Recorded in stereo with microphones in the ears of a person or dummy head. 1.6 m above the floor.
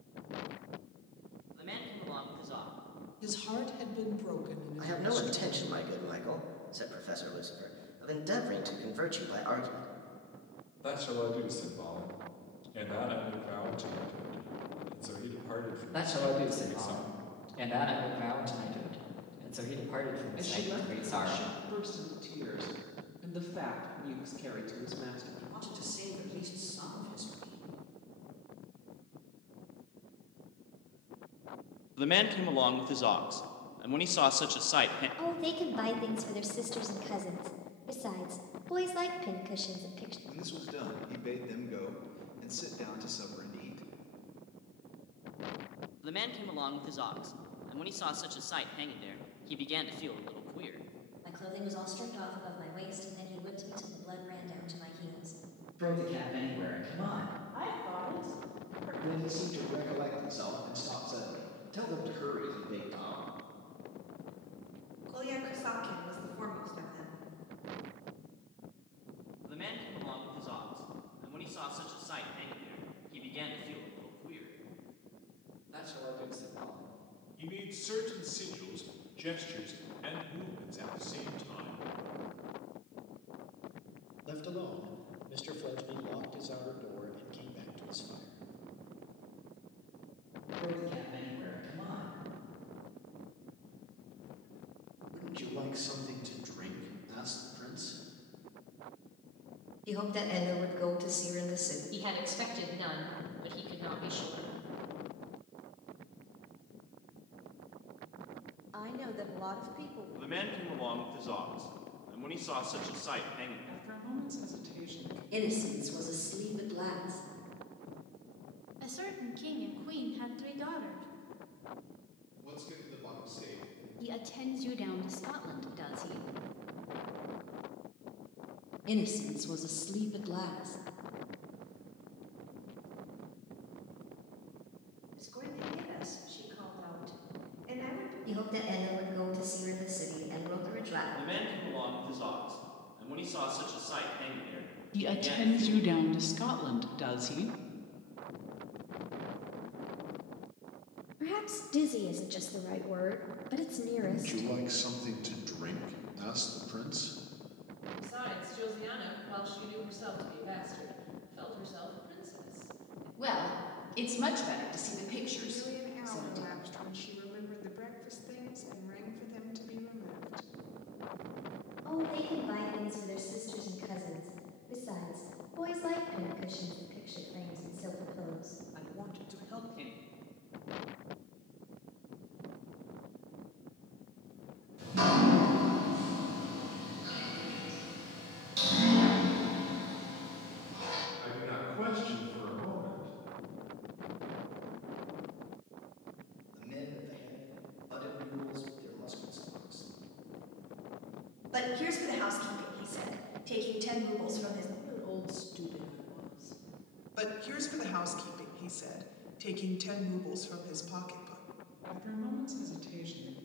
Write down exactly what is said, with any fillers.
The man came along with his offer. His heart had been broken. In I have no intention, my good Michael, said Professor Lucifer, of endeavoring to convert you by argument. That shall I do, said Balin, and that I will vow to my good. And so he departed from That shall I do, said Balin, and that I will vow to my good. And so he departed from the sight of great sorrow. She burst into tears, and the fat Mewks carried to his master. I wanted to save at least some of his people. The man came along with his ox, and when he saw such a sight... Oh, they can buy things for their sisters and cousins. Besides, boys like pincushions and pictures. When this was done, he bade them go and sit down to supper and eat. The man came along with his ox, and when he saw such a sight hanging there, he began to feel a little queer. My clothing was all stripped off above my waist, and then he whipped me till the blood ran down to my heels. Throw the cap anywhere, and come on. I thought it. Then he seemed to recollect himself and stopped suddenly. Tell them to hurry, he begged Tom. Goliath Chrysokin was the foremost of them. The man came along with his ox, and when he saw such a sight hanging there, he began to feel a little queer. That shall I do, said Balin. He made certain sigils, gestures, and movements at the same time. Left alone, Mister Fledgeby locked his outer door and came back to his fire. Throw the cap anywhere, come on. Wouldn't you like something to drink? Asked the prince. He hoped that Edna would go to see her in the city. He had expected none, but he could not be sure. I know that a lot of people... The man came along with his ox, and when he saw such a sight hanging... After a moment's hesitation... Innocence was asleep at last. A certain king and queen had three daughters. What's good for the bottom state? He attends you down to Scotland, does he? Innocence was asleep at last. It's going to hit us, she called out. And I would... He hoped that Edna would go to see her in the city and wrote her a draft. The man came along with his ox, and when he saw such a sight hanging there... He attends you down to Scotland, does he? Perhaps dizzy isn't just the right word, but it's nearest. Would you like something to drink? Asked the prince. Besides, Josiana, while she knew herself to be a bastard, felt herself a princess. Well, it's much better to see the pictures. Nearly an hour elapsed when she remembered the breakfast things and rang for them to be removed. Oh, they can buy things for their sisters and cousins. Besides, boys like pincushions and picture frames and silver pillows. I wanted to help him. But here's for the housekeeping, he said, taking ten rubles from his... What an old stupid I was. But here's for the housekeeping, he said, taking ten rubles from his pocketbook. After a moment's hesitation,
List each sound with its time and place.
1.6 s a man speaking: 45° right (ahead or behind), 1.3 m; by 2.8 s 50° right (ahead or behind), 1.2 m
3.2 s a woman speaking: 75° left (ahead or behind), 1.4 m
4.8 s a man speaking: 75° right (ahead or behind), 1.1 m
10.8 s a man speaking: 30° left (ahead or behind), 1.6 m
15.9 s a man speaking: centre (ahead or behind), 2.0 m
20.4 s a woman speaking: 30° right (ahead or behind), 1.4 m
25.4 s a woman speaking: 75° right (ahead or behind), 3.5 m
32.0 s a man speaking: 40° left (ahead or behind), 0.5 m
35.2 s a woman speaking: 5° right (ahead or behind), 0.9 m
40.3 s a man speaking: 45° left (ahead or behind), 0.9 m
46.0 s a man speaking: 55° left (ahead or behind), 0.6 m
51.2 s a woman speaking: 15° right (ahead or behind), 2.5 m
55.8 s a man speaking: 75° right (ahead or behind), 2 m
57.5 s a woman speaking: 45° right (ahead or behind), 2.5 m
59.0 s a man speaking: 55° right (ahead or behind), 1.1 m
65.1 s a woman speaking: 50° right (ahead or behind), 3 m
69.5 s a man speaking: centre (ahead or behind), 2 m
75.7 s a man speaking: 85° right, 3 m
77.4 s a man speaking: 5° left (ahead or behind), 2.5 m
84.3 s a man speaking: 35° left (ahead or behind), 1.5 m
90.6 s a man speaking: 45° right (ahead or behind), 2.5 m
95.1 s a man speaking: 50° right (ahead or behind), 2.5 m
99.9 s a woman speaking: 10° left (ahead or behind), 2 m
101.9 s a woman speaking: 20° right (ahead or behind), 1.2 m
108.7 s a woman speaking: 5° right (ahead or behind), 0.8 m
110.2 s a man speaking: 5° left (ahead or behind), 1.2 m
113.7 s a woman speaking: 90° right, 2 m
115.3 s a woman speaking: 80° right, 3.5 m
118.8 s a woman speaking: 75° right (ahead or behind), 1.0 m
122.4 s a man speaking: 40° right (ahead or behind), 2.5 m
124.0 s a woman speaking: 55° left (ahead or behind), 0.9 m
128.9 s a woman speaking: 15° left (ahead or behind), 0.9 m
135.2 s a woman speaking: 65° right (ahead or behind), 3 m
138.3 s a woman speaking: 45° right (ahead or behind), 0.9 m
141.1 s a man speaking: 40° right (ahead or behind), 2.5 m
144.9 s a woman speaking: 40° left (ahead or behind), 0.9 m
151.2 s a woman speaking: 45° left (ahead or behind), 0.6 m
154.0 s a man speaking: 55° right (ahead or behind), 1.1 m
158.0 s a woman speaking: 45° right (ahead or behind), 3 m
163.2 s a woman speaking: 25° left (ahead or behind), 1.3 m
165.4 s a woman speaking: 65° left (ahead or behind), 1.5 m
171.8 s a woman speaking: 20° left (ahead or behind), 2.0 m
178.7 s a man speaking: 15° right (ahead or behind), 1.0 m
184.8 s dripping: 50° right (ahead or behind), 2 m
191.2 s a man speaking: 50° right (ahead or behind), 3 m
196.5 s a man speaking: 40° right (ahead or behind), 3.5 m
201.5 s a woman speaking: 60° right (ahead or behind), 3 m
204.8 s a woman speaking: 45° left (ahead or behind), 1.4 m
207.2 s a woman speaking: 60° left (ahead or behind), 1.9 m
211.8 s a woman speaking: 55° right (ahead or behind), 1.4 m